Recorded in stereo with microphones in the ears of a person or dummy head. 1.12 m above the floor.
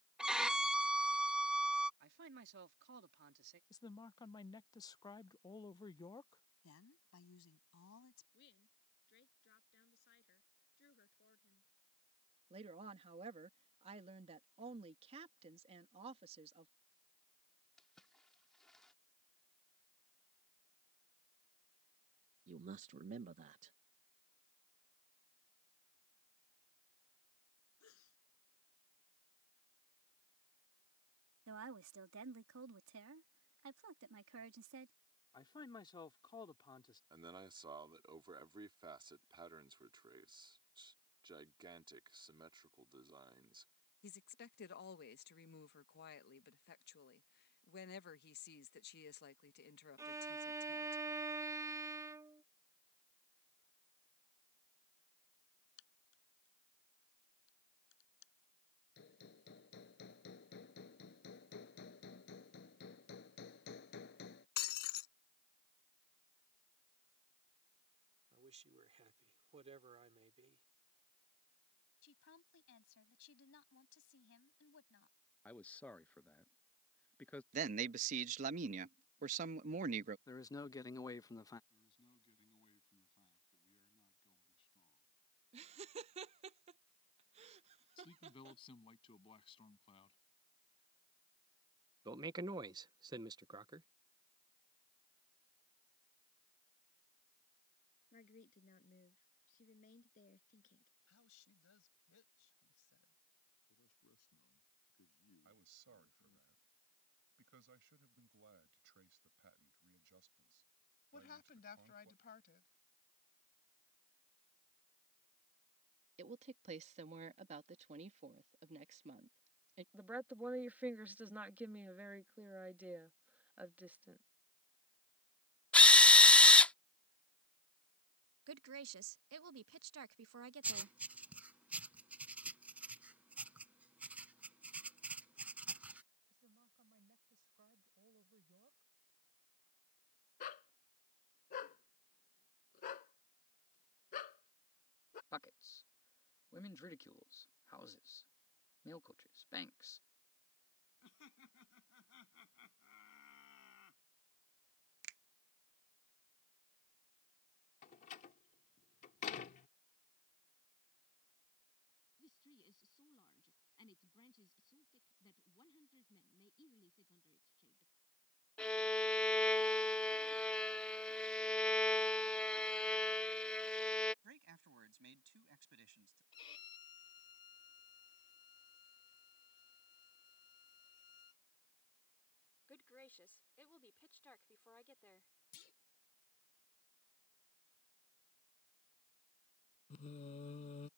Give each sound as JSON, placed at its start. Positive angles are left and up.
{"t": 0.2, "sound": "a violin", "side_deg": 0}
{"t": 2.0, "sound": "a man speaking", "side_deg": -60}
{"t": 3.7, "sound": "a woman speaking", "side_deg": 25}
{"t": 6.6, "sound": "a woman speaking", "side_deg": 80}
{"t": 8.3, "sound": "a woman speaking", "side_deg": 60}
{"t": 12.5, "sound": "a woman speaking", "side_deg": -30}
{"t": 17.8, "sound": "a splash", "side_deg": 5}
{"t": 22.5, "sound": "a man speaking", "side_deg": -40}
{"t": 27.8, "sound": "a sneeze", "side_deg": 90}
{"t": 31.5, "sound": "a woman speaking", "side_deg": -80}
{"t": 35.3, "sound": "a man speaking", "side_deg": 25}
{"t": 37.1, "sound": "a man speaking", "side_deg": -20}
{"t": 44.0, "sound": "a woman speaking", "side_deg": 55}
{"t": 50.0, "sound": "a violin", "side_deg": -15}
{"t": 55.8, "sound": "a crack", "side_deg": 70}
{"t": 59.0, "sound": "hammering", "side_deg": 55}
{"t": 64.6, "sound": "breaking glass", "side_deg": 60}
{"t": 68.3, "sound": "a man speaking", "side_deg": -35}
{"t": 72.0, "sound": "a woman speaking", "side_deg": 75}
{"t": 75.5, "sound": "a man speaking", "side_deg": 10}
{"t": 77.5, "sound": "a man speaking", "side_deg": -45}
{"t": 80.3, "sound": "a man speaking", "side_deg": 20}
{"t": 81.7, "sound": "a man speaking", "side_deg": 30}
{"t": 85.5, "sound": "laughter", "side_deg": -35}
{"t": 88.0, "sound": "a man speaking", "side_deg": 30}
{"t": 92.0, "sound": "a man speaking", "side_deg": -20}
{"t": 98.1, "sound": "a woman speaking", "side_deg": 45}
{"t": 101.1, "sound": "a woman speaking", "side_deg": 80}
{"t": 103.7, "sound": "a man speaking", "side_deg": 85}
{"t": 105.5, "sound": "a man speaking", "side_deg": -65}
{"t": 111.1, "sound": "a woman speaking", "side_deg": 50}
{"t": 116.2, "sound": "a woman speaking", "side_deg": -40}
{"t": 119.9, "sound": "a woman speaking", "side_deg": -10}
{"t": 125.7, "sound": "a drill", "side_deg": 10}
{"t": 128.5, "sound": "a woman speaking", "side_deg": -80}
{"t": 130.6, "sound": "writing", "side_deg": -5}
{"t": 136.3, "sound": "a woman speaking", "side_deg": -60}
{"t": 140.4, "sound": "a dog barking", "side_deg": 50}
{"t": 145.3, "sound": "a man speaking", "side_deg": 20}
{"t": 151.0, "sound": "laughter", "side_deg": 75}
{"t": 155.0, "sound": "a finger snap", "side_deg": -55}
{"t": 157.8, "sound": "a door slam", "side_deg": 40}
{"t": 162.2, "sound": "a woman speaking", "side_deg": 25}
{"t": 168.6, "sound": "a violin", "side_deg": 5}
{"t": 174.2, "sound": "a man speaking", "side_deg": -65}
{"t": 176.3, "sound": "a violin", "side_deg": 25}
{"t": 182.7, "sound": "a woman speaking", "side_deg": 10}
{"t": 185.5, "sound": "a clunk", "side_deg": 50}
{"t": 189.9, "sound": "singing", "side_deg": 40}